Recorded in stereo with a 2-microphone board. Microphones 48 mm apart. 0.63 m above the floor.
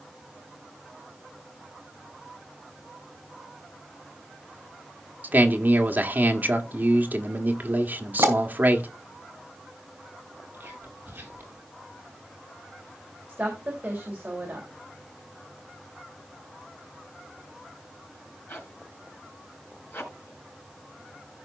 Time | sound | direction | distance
5.2 | a man speaking | 40° right (ahead or behind) | 1.8 m
8.2 | a pop | 75° right (ahead or behind) | 2.5 m
10.5 | whispering | 40° right (ahead or behind) | 7.5 m
13.3 | a woman speaking | 35° right (ahead or behind) | 3 m
18.5 | a zipper | 50° left (ahead or behind) | 4.5 m